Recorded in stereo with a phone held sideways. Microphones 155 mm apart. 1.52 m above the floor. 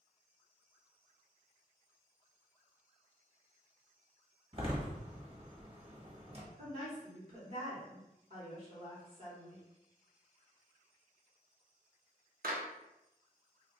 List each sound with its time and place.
4.5 s a door slam: 40° right (ahead or behind), 1.1 m
6.6 s a woman speaking: 45° right (ahead or behind), 1.7 m
12.4 s a clap: 70° right (ahead or behind), 0.9 m